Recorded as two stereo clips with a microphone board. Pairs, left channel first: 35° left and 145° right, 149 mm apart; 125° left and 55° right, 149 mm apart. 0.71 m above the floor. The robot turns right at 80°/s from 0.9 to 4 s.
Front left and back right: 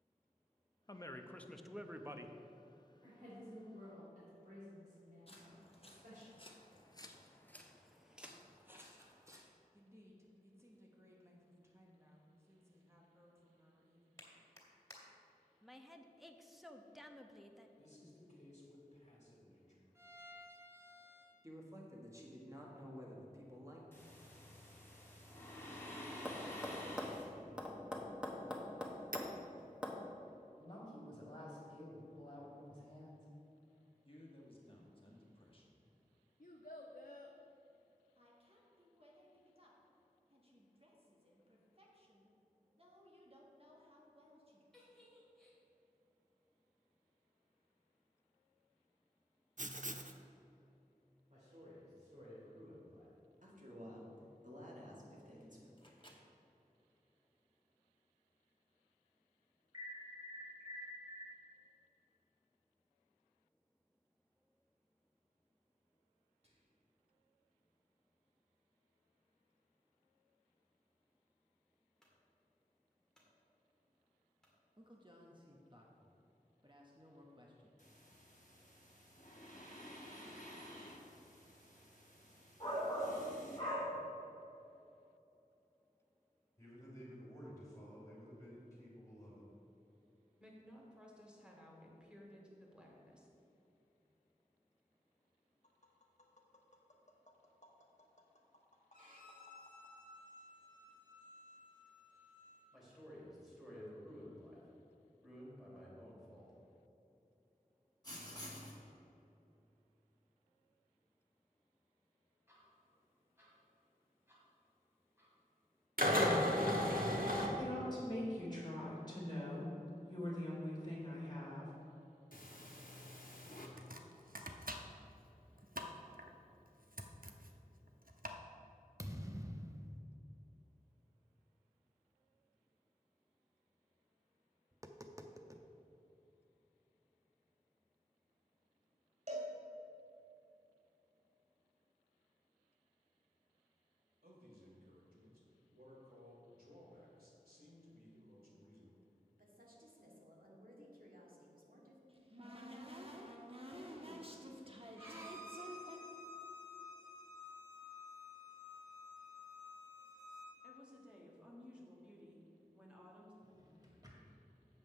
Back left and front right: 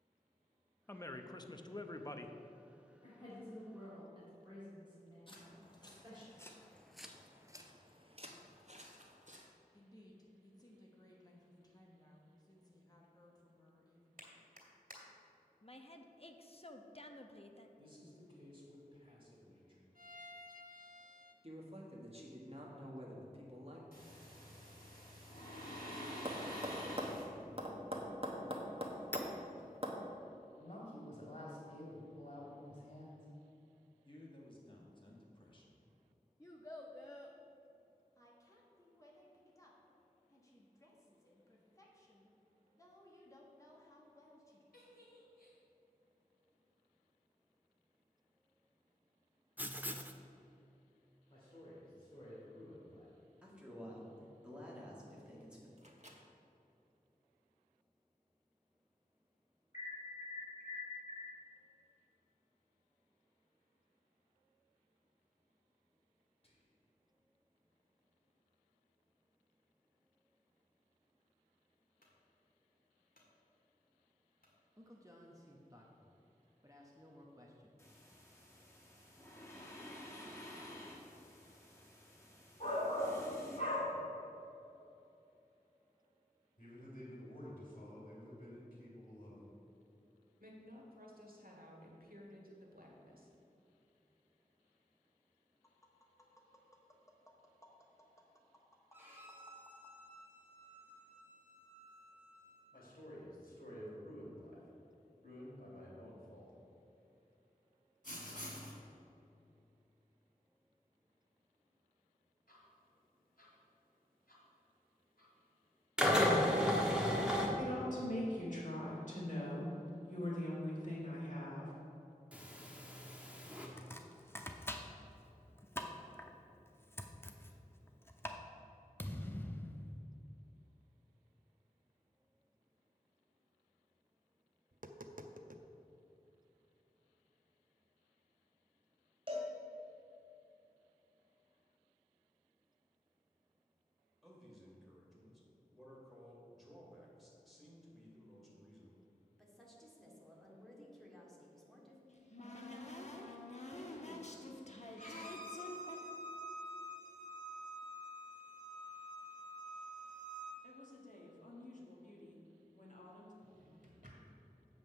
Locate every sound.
0.9 s a man speaking: 65° left, 0.5 m; by 2.4 s straight behind, 0.5 m
3.0 s a woman speaking: 145° left, 3 m; by 6.3 s 135° right, 3 m
5.3 s footsteps: 75° left, 1.4 m; by 9.5 s 80° right, 1.5 m
9.7 s a woman speaking: 160° left, 1.1 m
14.2 s a clap: 35° right, 2.0 m
15.6 s a woman speaking: 125° left, 0.7 m
17.8 s a man speaking: 10° right, 1.6 m
19.9 s a violin: 75° right, 1.0 m
21.4 s a man speaking: 80° right, 1.6 m
23.9 s breathing: 110° left, 2.5 m
26.2 s tapping: 65° right, 1.0 m
29.1 s hammering: 160° right, 0.8 m
30.6 s a woman speaking: 90° left, 3 m
34.0 s a man speaking: 75° left, 1.6 m
36.4 s a child speaking: 55° left, 0.6 m
38.2 s a woman speaking: 175° right, 1.5 m
44.7 s a giggle: 120° left, 2.5 m
49.6 s writing: 130° right, 0.5 m
51.3 s a man speaking: 175° left, 2 m
53.4 s a man speaking: 140° right, 1.9 m
55.8 s a microwave: 20° right, 1.0 m
59.7 s an alarm: 150° left, 3 m
66.4 s whispering: 170° left, 2.0 m
72.0 s a clunk: 120° left, 2.0 m
74.8 s a man speaking: 110° right, 0.8 m
77.8 s breathing: 55° left, 1.4 m
82.6 s a shout: 95° left, 3 m
86.6 s a man speaking: 100° left, 3.5 m
90.4 s a woman speaking: 60° right, 1.7 m
95.6 s tapping: 60° left, 1.1 m
98.9 s a violin: 130° right, 1.9 m
102.7 s a man speaking: 125° left, 3 m
108.0 s writing: 95° left, 2.5 m
112.5 s ticking: 140° left, 2 m
116.0 s a drill: 140° right, 1.3 m
117.6 s a woman speaking: 95° left, 3 m
122.3 s breathing: 25° left, 1.2 m
123.8 s chopping: 160° right, 0.7 m
129.0 s a thud: straight behind, 0.5 m
134.7 s tapping: 75° right, 0.5 m
139.3 s a cowbell: 105° right, 2 m
144.2 s a man speaking: 145° right, 2.5 m
149.4 s a woman speaking: 150° right, 1.8 m
152.1 s a cupboard door: 165° left, 0.8 m
155.0 s a violin: 140° left, 1.3 m
160.6 s a woman speaking: 135° left, 1.6 m
163.4 s a drawer: 80° right, 1.7 m